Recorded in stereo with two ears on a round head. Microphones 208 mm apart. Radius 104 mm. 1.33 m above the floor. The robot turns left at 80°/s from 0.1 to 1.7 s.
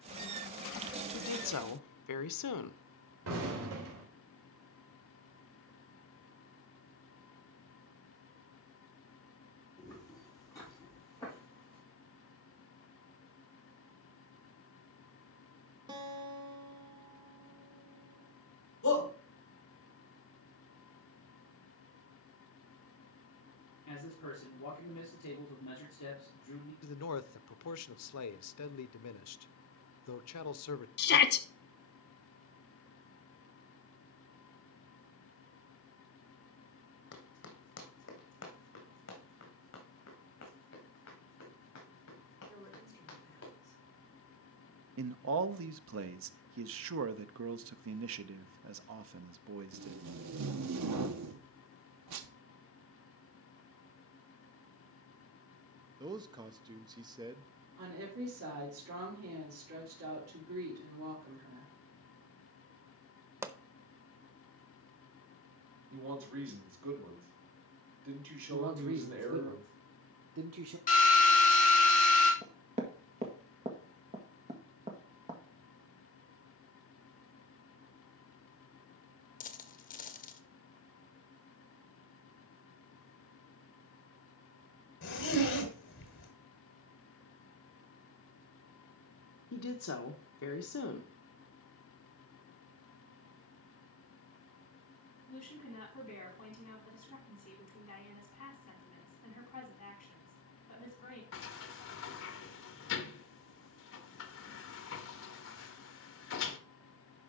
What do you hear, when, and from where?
1.1 s a woman speaking: 125° left, 0.6 m; by 2.8 s 80° left, 0.6 m
3.2 s an explosion: 65° right (ahead or behind), 3 m
9.8 s footsteps: 20° left (ahead or behind), 3 m; by 11.8 s 10° left (ahead or behind), 5 m
15.9 s a guitar: 20° right (ahead or behind), 1.8 m
18.8 s a shout: 55° left (ahead or behind), 5.5 m
23.9 s a man speaking: 80° left, 3 m
26.8 s a man speaking: 70° left (ahead or behind), 0.6 m
31.0 s a shout: 45° left (ahead or behind), 0.9 m
37.1 s running footsteps: 50° left (ahead or behind), 2.5 m; by 43.5 s 60° left (ahead or behind), 6.5 m
42.5 s a woman speaking: 15° left (ahead or behind), 5 m
45.0 s a man speaking: 60° right (ahead or behind), 0.7 m
49.7 s tape being pulled: 80° right, 0.9 m
56.0 s a man speaking: 20° right (ahead or behind), 0.8 m
57.8 s a woman speaking: 70° right (ahead or behind), 3.5 m
63.4 s a pop: 10° right (ahead or behind), 0.6 m
65.9 s a man speaking: 60° right (ahead or behind), 3.5 m
68.5 s a man speaking: 70° right (ahead or behind), 0.8 m
70.9 s a drill: 35° left (ahead or behind), 3 m
72.4 s knocking: 30° right (ahead or behind), 1.7 m
79.4 s a dropped coin: 35° left (ahead or behind), 0.9 m
85.0 s a zipper: 55° left (ahead or behind), 2 m
89.5 s a woman speaking: 65° left (ahead or behind), 0.9 m
95.3 s a woman speaking: 35° left (ahead or behind), 7 m
101.3 s a sliding door: 60° left (ahead or behind), 1.1 m